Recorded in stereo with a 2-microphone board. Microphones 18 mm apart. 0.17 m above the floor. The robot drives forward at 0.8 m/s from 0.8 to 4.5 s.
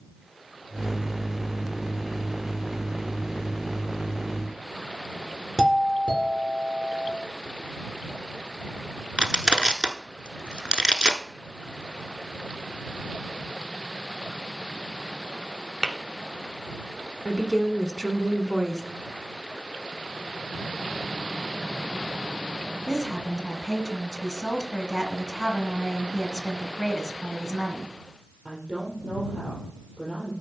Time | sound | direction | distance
5.6 | a doorbell | 50° right (ahead or behind) | 3.5 m
9.2 | crushing | 60° right (ahead or behind) | 1.1 m
15.8 | tapping | 35° right (ahead or behind) | 1.1 m
17.2 | a woman speaking | 35° right (ahead or behind) | 1.2 m
22.9 | a woman speaking | 5° right (ahead or behind) | 1.6 m
28.4 | a woman speaking | 50° right (ahead or behind) | 3.5 m